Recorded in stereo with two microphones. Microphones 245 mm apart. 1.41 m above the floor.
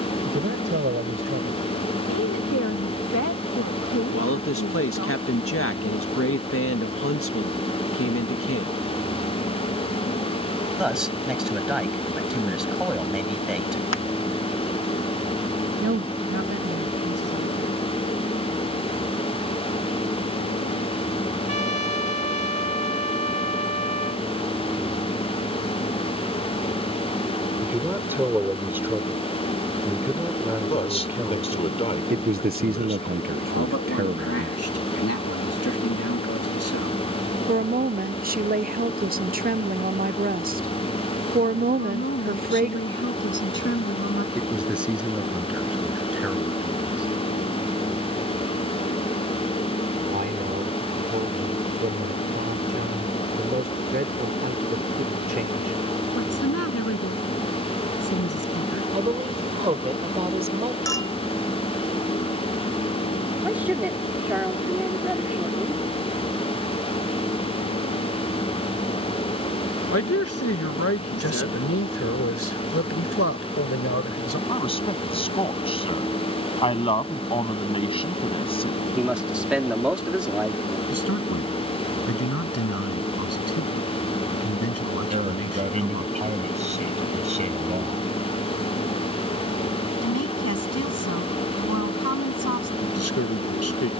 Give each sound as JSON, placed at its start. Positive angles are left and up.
{"t": 0.2, "sound": "a man speaking", "side_deg": -55}
{"t": 2.1, "sound": "a woman speaking", "side_deg": 80}
{"t": 4.1, "sound": "a man speaking", "side_deg": 60}
{"t": 10.8, "sound": "a man speaking", "side_deg": 0}
{"t": 13.9, "sound": "crushing", "side_deg": 55}
{"t": 15.8, "sound": "a woman speaking", "side_deg": -70}
{"t": 21.5, "sound": "a trumpet", "side_deg": 25}
{"t": 27.6, "sound": "a man speaking", "side_deg": -10}
{"t": 30.7, "sound": "a man speaking", "side_deg": 25}
{"t": 32.1, "sound": "a man speaking", "side_deg": -40}
{"t": 33.5, "sound": "a man speaking", "side_deg": 75}
{"t": 37.5, "sound": "a woman speaking", "side_deg": -35}
{"t": 41.8, "sound": "a woman speaking", "side_deg": 50}
{"t": 44.4, "sound": "a man speaking", "side_deg": -5}
{"t": 50.1, "sound": "a man speaking", "side_deg": -40}
{"t": 56.1, "sound": "a woman speaking", "side_deg": 75}
{"t": 58.9, "sound": "a woman speaking", "side_deg": -25}
{"t": 60.9, "sound": "a clink", "side_deg": 15}
{"t": 63.4, "sound": "a woman speaking", "side_deg": -5}
{"t": 69.9, "sound": "a man speaking", "side_deg": 70}
{"t": 71.2, "sound": "a man speaking", "side_deg": 65}
{"t": 74.5, "sound": "a man speaking", "side_deg": 20}
{"t": 79.0, "sound": "a man speaking", "side_deg": -5}
{"t": 80.9, "sound": "a man speaking", "side_deg": 75}
{"t": 85.1, "sound": "a man speaking", "side_deg": -25}
{"t": 90.0, "sound": "a woman speaking", "side_deg": 85}
{"t": 92.8, "sound": "a man speaking", "side_deg": 75}